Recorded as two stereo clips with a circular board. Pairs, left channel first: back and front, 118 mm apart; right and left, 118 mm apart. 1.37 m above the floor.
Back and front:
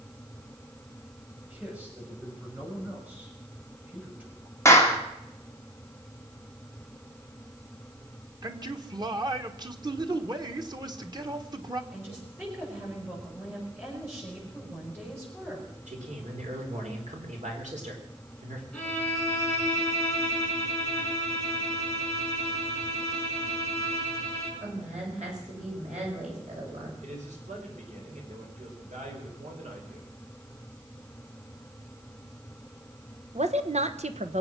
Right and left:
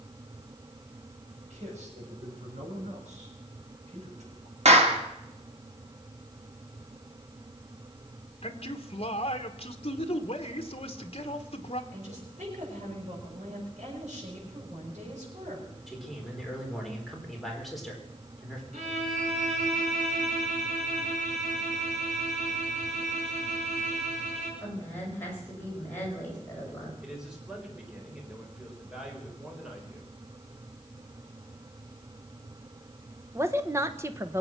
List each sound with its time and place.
1.4 s a man speaking: 80° left, 6.5 m
4.7 s a clap: 115° left, 2.5 m
8.4 s a man speaking: 55° right, 1.4 m
11.9 s a woman speaking: 75° left, 8 m
15.9 s a man speaking: straight ahead, 4 m
18.7 s a violin: 95° left, 5.5 m
24.6 s a woman speaking: 15° right, 7 m
27.0 s a man speaking: 5° left, 4.5 m
33.4 s a woman speaking: 20° left, 1.1 m